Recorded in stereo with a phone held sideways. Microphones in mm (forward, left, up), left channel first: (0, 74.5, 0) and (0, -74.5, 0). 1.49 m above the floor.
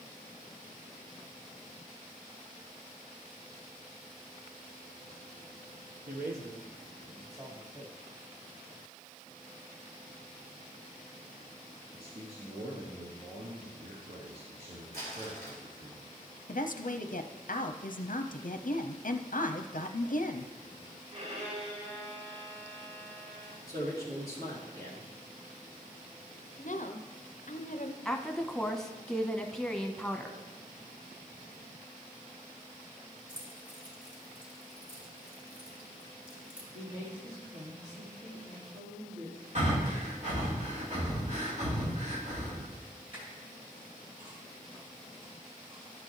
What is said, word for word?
Erase it. It's all my pitch. It speaks more than the long year place concerning prayer. The best way to get out is not to get in, and I've gotten in. So Richmond smiled again. No, I'm going to, after the course, given a period powder. He makes his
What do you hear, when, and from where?
6.1 s a man speaking: 75° right (ahead or behind), 1.2 m; by 8.0 s 35° right (ahead or behind), 3 m
11.9 s a man speaking: 85° right, 2.5 m
14.9 s crumpling: 80° right, 4 m
16.5 s a woman speaking: 65° left (ahead or behind), 0.6 m
21.1 s a violin: 50° right (ahead or behind), 3 m
23.7 s a man speaking: 80° right, 3.5 m
26.6 s a woman speaking: 55° left (ahead or behind), 0.7 m
28.1 s a woman speaking: 5° left (ahead or behind), 0.9 m
33.3 s keys jangling: 10° right (ahead or behind), 3 m
36.7 s a woman speaking: 90° right, 4 m
39.5 s breathing: 50° right (ahead or behind), 1.8 m
43.1 s a squeak: 35° right (ahead or behind), 4 m